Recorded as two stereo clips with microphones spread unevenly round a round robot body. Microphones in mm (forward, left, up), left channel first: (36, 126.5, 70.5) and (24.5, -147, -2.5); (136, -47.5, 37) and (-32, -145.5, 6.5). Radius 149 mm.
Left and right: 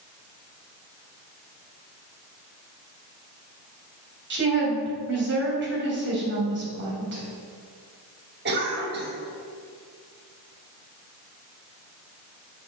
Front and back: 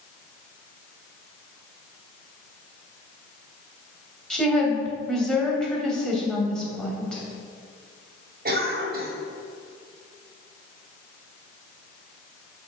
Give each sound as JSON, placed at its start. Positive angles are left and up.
{"t": 4.3, "sound": "a woman speaking", "azimuth_deg": -60, "distance_m": 3.0}
{"t": 8.4, "sound": "a cough", "azimuth_deg": -130, "distance_m": 2.5}